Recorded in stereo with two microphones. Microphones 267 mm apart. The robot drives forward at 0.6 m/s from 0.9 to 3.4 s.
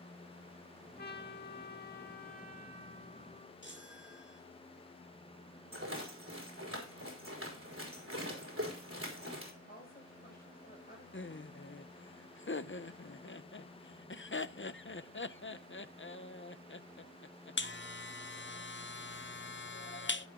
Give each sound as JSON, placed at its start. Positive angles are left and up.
{"t": 1.0, "sound": "a trumpet", "side_deg": 35, "distance_m": 1.1}
{"t": 3.6, "sound": "a chime", "side_deg": 45, "distance_m": 3.0}
{"t": 5.7, "sound": "a rattle", "side_deg": -55, "distance_m": 4.5}
{"t": 9.7, "sound": "a woman speaking", "side_deg": 35, "distance_m": 6.5}
{"t": 11.1, "sound": "laughter", "side_deg": 45, "distance_m": 0.6}
{"t": 17.6, "sound": "a buzzer", "side_deg": 45, "distance_m": 0.6}